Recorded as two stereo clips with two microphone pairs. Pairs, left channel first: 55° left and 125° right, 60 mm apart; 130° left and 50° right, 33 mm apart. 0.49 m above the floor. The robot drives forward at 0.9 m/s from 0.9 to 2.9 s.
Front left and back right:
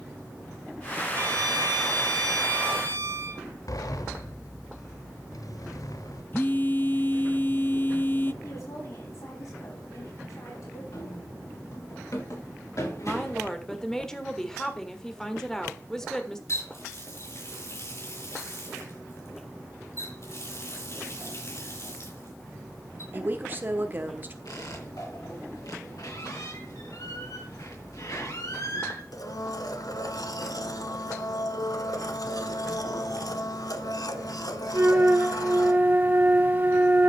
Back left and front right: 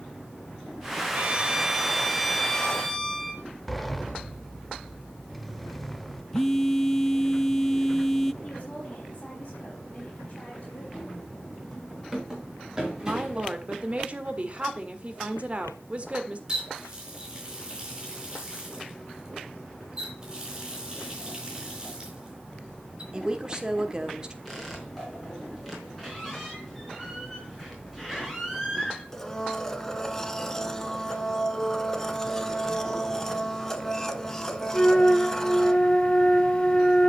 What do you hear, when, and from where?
1.1 s a violin: 85° right, 0.5 m; by 3.4 s 160° right, 1.6 m
3.7 s a sliding door: 35° left, 0.5 m
6.3 s a phone buzzing: 45° left, 0.6 m
8.4 s a woman speaking: 65° left, 4 m
10.9 s running footsteps: 40° left, 5 m; by 13.4 s 20° left, 4.5 m
13.0 s a woman speaking: 25° right, 1.5 m
16.5 s a running tap: 15° left, 4 m
23.1 s a woman speaking: 100° right, 1.4 m
24.4 s a squeak: 40° left, 4.5 m
29.1 s a blender: 50° left, 1.0 m
34.7 s a flute: 175° right, 1.0 m